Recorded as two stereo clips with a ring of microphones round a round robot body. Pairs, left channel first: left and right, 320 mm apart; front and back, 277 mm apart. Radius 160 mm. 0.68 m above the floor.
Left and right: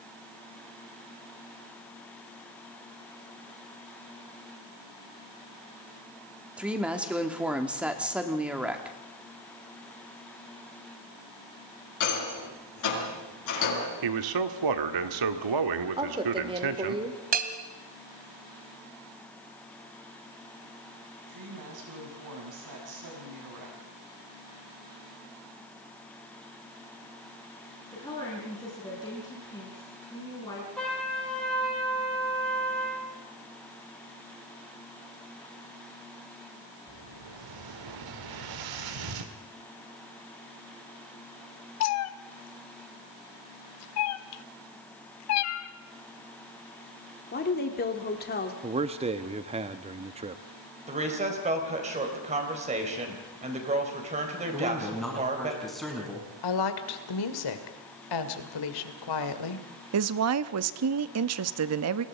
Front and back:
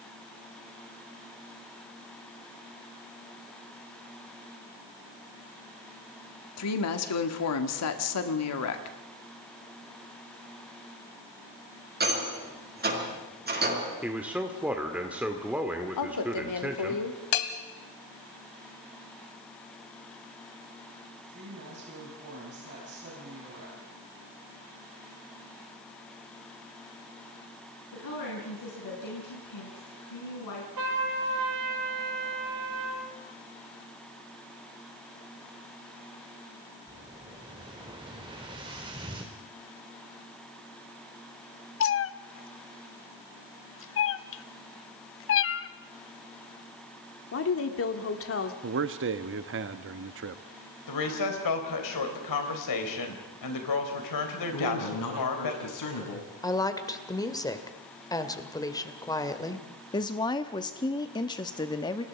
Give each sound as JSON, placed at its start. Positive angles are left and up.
{"t": 6.6, "sound": "a woman speaking", "azimuth_deg": -5, "distance_m": 1.8}
{"t": 12.0, "sound": "a rattle", "azimuth_deg": 125, "distance_m": 5.5}
{"t": 14.0, "sound": "a man speaking", "azimuth_deg": -95, "distance_m": 1.8}
{"t": 16.0, "sound": "a woman speaking", "azimuth_deg": -15, "distance_m": 2.5}
{"t": 17.3, "sound": "a bell", "azimuth_deg": -25, "distance_m": 1.7}
{"t": 21.3, "sound": "a woman speaking", "azimuth_deg": -120, "distance_m": 6.5}
{"t": 27.9, "sound": "a woman speaking", "azimuth_deg": 10, "distance_m": 6.5}
{"t": 30.8, "sound": "a trumpet", "azimuth_deg": 180, "distance_m": 7.0}
{"t": 36.9, "sound": "an explosion", "azimuth_deg": -105, "distance_m": 1.9}
{"t": 41.8, "sound": "a cat meowing", "azimuth_deg": 45, "distance_m": 0.7}
{"t": 47.3, "sound": "a woman speaking", "azimuth_deg": 30, "distance_m": 2.0}
{"t": 48.6, "sound": "a man speaking", "azimuth_deg": -155, "distance_m": 0.8}
{"t": 50.9, "sound": "a woman speaking", "azimuth_deg": -20, "distance_m": 3.5}
{"t": 54.5, "sound": "a man speaking", "azimuth_deg": 0, "distance_m": 6.5}
{"t": 56.4, "sound": "a woman speaking", "azimuth_deg": 75, "distance_m": 2.5}
{"t": 59.9, "sound": "a woman speaking", "azimuth_deg": -70, "distance_m": 0.8}